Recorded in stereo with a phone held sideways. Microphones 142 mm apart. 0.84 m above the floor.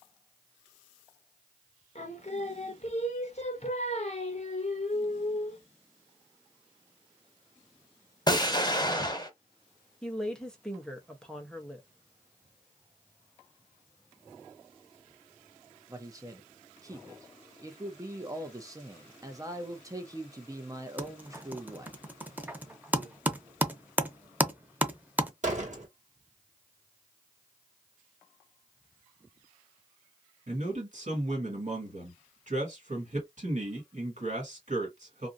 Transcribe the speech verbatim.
I'm gonna be so bright in you. He laid his finger upon her lip. But he said, keep it. It will be all the same, as I will take you to be my own true wife. I noted some women among them, dressed from hip to knee in grass skirts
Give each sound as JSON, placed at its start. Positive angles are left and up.
{"t": 1.9, "sound": "singing", "side_deg": 50, "distance_m": 0.7}
{"t": 8.3, "sound": "an explosion", "side_deg": 30, "distance_m": 0.8}
{"t": 10.0, "sound": "a woman speaking", "side_deg": 5, "distance_m": 0.8}
{"t": 15.9, "sound": "a man speaking", "side_deg": -25, "distance_m": 0.6}
{"t": 21.0, "sound": "typing on a keyboard", "side_deg": -10, "distance_m": 0.5}
{"t": 25.4, "sound": "a door slam", "side_deg": -55, "distance_m": 1.3}
{"t": 30.5, "sound": "a man speaking", "side_deg": -55, "distance_m": 1.9}